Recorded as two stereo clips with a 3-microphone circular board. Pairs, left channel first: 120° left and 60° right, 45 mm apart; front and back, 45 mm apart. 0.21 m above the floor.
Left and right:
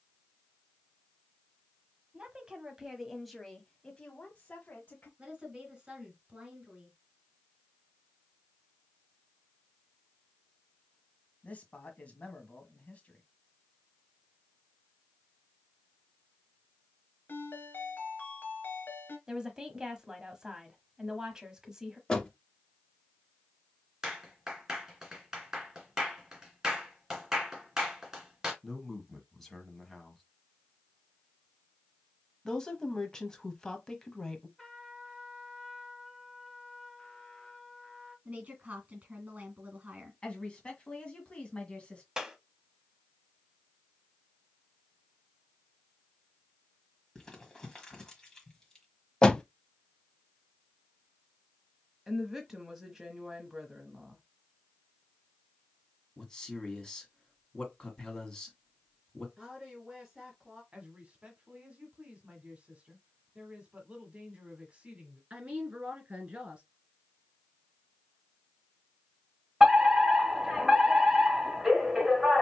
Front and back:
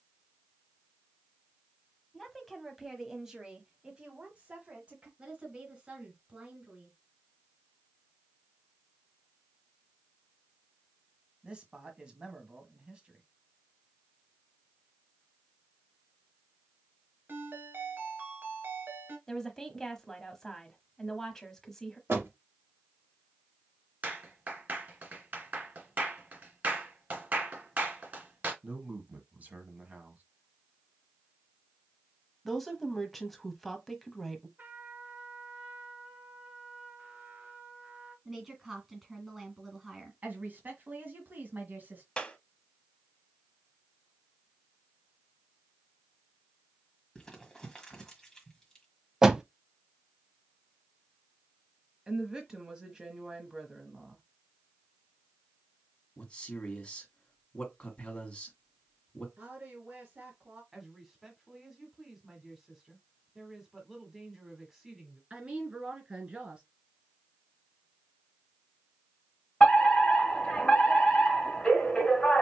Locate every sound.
2.1 s a woman speaking: 80° right, 1.4 m; by 5.1 s 135° left, 1.6 m
5.2 s a woman speaking: 120° right, 2.5 m
11.4 s a man speaking: 130° left, 1.7 m
17.3 s a ringtone: 150° left, 1.8 m
19.3 s a woman speaking: 45° right, 1.1 m
22.1 s a door slam: 165° right, 2.5 m
24.0 s a clap: 135° right, 2.5 m
28.6 s a man speaking: 155° right, 1.6 m
32.5 s a woman speaking: 75° left, 1.0 m
34.6 s a trumpet: 160° right, 2.5 m
38.2 s a woman speaking: 105° right, 2 m
40.2 s a woman speaking: 175° left, 1.9 m
42.2 s a clap: 5° right, 0.9 m
47.1 s crumpling: 60° left, 1.4 m
49.2 s a door slam: 135° left, 0.7 m
52.1 s a woman speaking: 130° right, 1.0 m
56.2 s a man speaking: 50° left, 1.6 m
59.4 s a woman speaking: 135° right, 3 m
60.7 s a woman speaking: 100° right, 1.3 m
65.3 s a woman speaking: 115° right, 2.5 m
69.6 s a fire alarm: 5° left, 2 m